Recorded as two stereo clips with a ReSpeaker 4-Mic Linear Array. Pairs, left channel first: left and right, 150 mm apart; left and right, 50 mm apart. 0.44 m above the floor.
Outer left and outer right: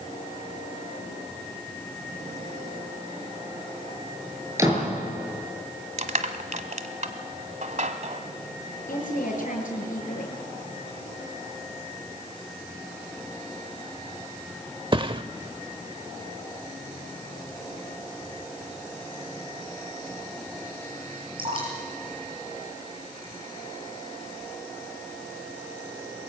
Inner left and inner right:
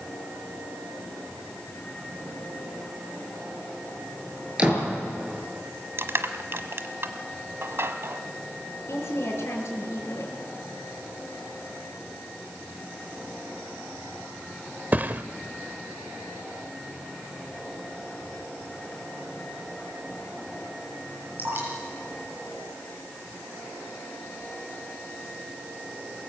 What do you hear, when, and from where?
4.6 s a door slam: 20° right (ahead or behind), 6.5 m
6.0 s crushing: 55° right (ahead or behind), 1.4 m
8.9 s a woman speaking: 65° left (ahead or behind), 6.5 m
14.9 s a thud: 35° right (ahead or behind), 0.7 m
21.4 s dripping: 35° right (ahead or behind), 8 m